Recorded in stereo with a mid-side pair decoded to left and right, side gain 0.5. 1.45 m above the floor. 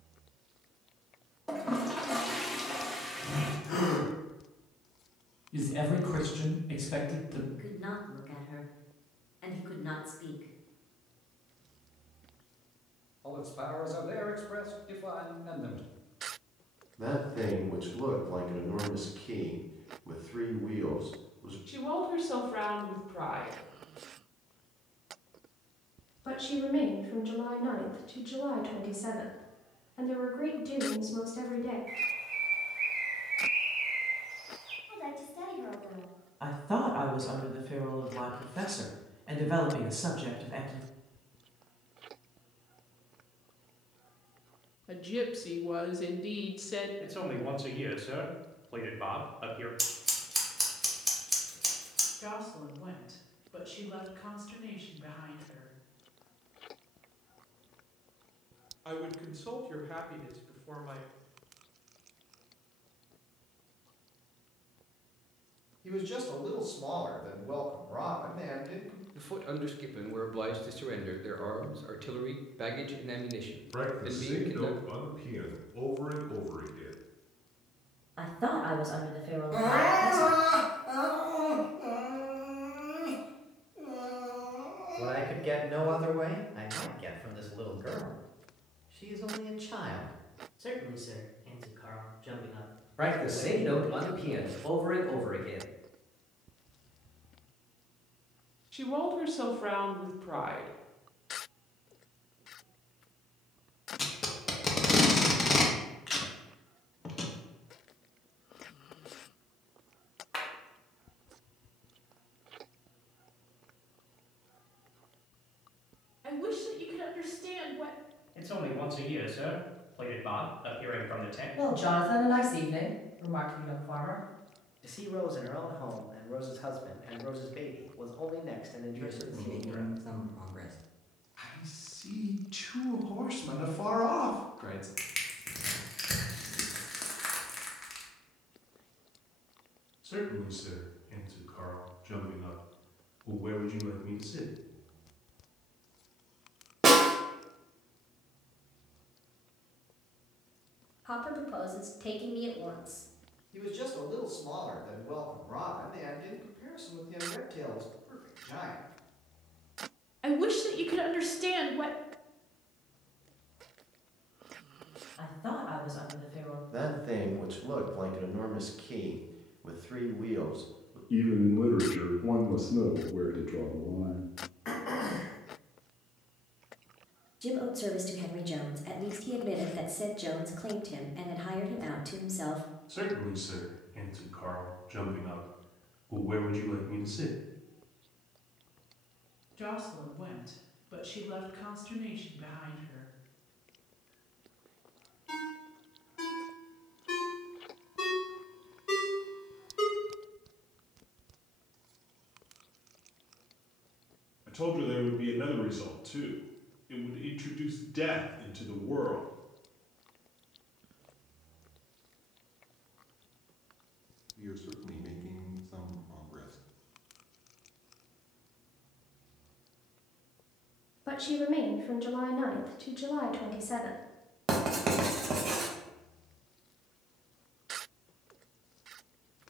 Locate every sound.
1.5 s a toilet flushing: straight ahead, 0.6 m
3.6 s a gasp: 55° left, 0.9 m
5.5 s a man speaking: 60° left, 1.3 m
7.5 s a woman speaking: 60° left, 0.9 m
13.2 s a man speaking: 25° left, 1.1 m
17.0 s a man speaking: 30° right, 0.9 m
21.7 s a woman speaking: 50° left, 1.1 m
26.2 s a woman speaking: 60° left, 1.4 m
31.9 s a bird: 50° right, 0.7 m
34.9 s a woman speaking: 65° left, 1.2 m
36.4 s a woman speaking: 15° right, 1.2 m
44.9 s a woman speaking: 30° left, 0.6 m
47.0 s a man speaking: 5° right, 0.8 m
49.8 s scissors: 15° right, 0.9 m
52.2 s a woman speaking: 10° left, 1.0 m
58.9 s a woman speaking: 15° right, 0.8 m
65.8 s a man speaking: 5° right, 1.1 m
69.2 s a man speaking: 40° right, 0.5 m
73.7 s a man speaking: 20° right, 1.2 m
78.2 s a woman speaking: 35° right, 0.8 m
79.5 s crying: 10° left, 0.9 m
85.0 s a man speaking: 10° right, 1.0 m
90.6 s a man speaking: 20° left, 1.0 m
93.0 s a man speaking: 15° left, 1.1 m
98.7 s a woman speaking: straight ahead, 0.7 m
104.0 s tape being pulled: 25° left, 0.6 m
110.3 s a clap: 30° left, 0.8 m
116.2 s a woman speaking: 35° right, 0.7 m
118.3 s a man speaking: 70° left, 1.1 m
121.6 s a woman speaking: 70° left, 1.2 m
124.8 s a man speaking: 45° left, 0.8 m
128.9 s a man speaking: 10° right, 0.8 m
131.4 s a man speaking: 40° left, 0.9 m
135.0 s crushing: 25° left, 0.8 m
140.0 s a man speaking: 60° left, 1.3 m
146.8 s a snare drum: 45° right, 0.6 m
151.1 s a woman speaking: 25° left, 1.0 m
153.5 s a man speaking: 50° left, 1.3 m
160.2 s a woman speaking: 10° right, 0.6 m
165.2 s a woman speaking: 55° left, 1.3 m
166.7 s a man speaking: 45° right, 0.7 m
171.1 s a man speaking: 45° left, 0.6 m
174.7 s throat clearing: 70° left, 0.7 m
177.4 s a woman speaking: 5° left, 0.8 m
182.9 s a man speaking: 20° right, 0.9 m
189.6 s a woman speaking: 60° left, 1.4 m
195.3 s a ringtone: 55° left, 1.3 m
204.5 s a man speaking: 30° left, 0.7 m
214.4 s a man speaking: 10° left, 0.8 m
221.1 s a woman speaking: 40° left, 0.8 m
224.5 s writing: 45° right, 0.7 m